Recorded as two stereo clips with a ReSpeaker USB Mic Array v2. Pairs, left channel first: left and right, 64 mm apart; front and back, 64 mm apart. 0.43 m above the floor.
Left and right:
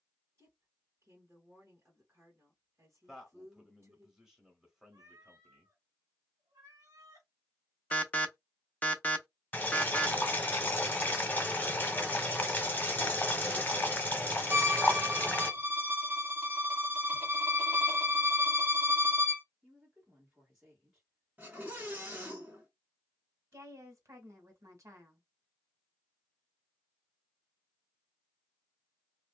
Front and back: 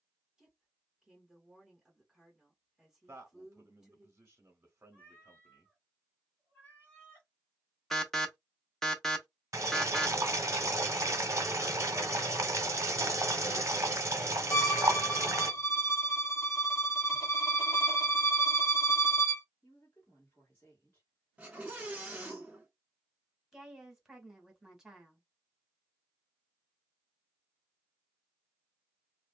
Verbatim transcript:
Kip, came the warning of the cardinal as he that flew will put him in the his... position of the friend of the company. He was a good one for his age. Gaia is pregnant with my child.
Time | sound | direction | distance
0.4 | a woman speaking | 105° right | 1.5 m
3.1 | a man speaking | 175° right | 0.8 m
4.9 | a cat meowing | 65° right | 1.4 m
7.9 | an alarm | 75° left | 0.5 m
9.5 | boiling | 145° left | 0.9 m
14.5 | a violin | 35° right | 0.9 m
19.6 | a woman speaking | 25° right | 1.3 m
21.4 | a scream | 120° right | 1.4 m
23.5 | a woman speaking | 100° right | 1.2 m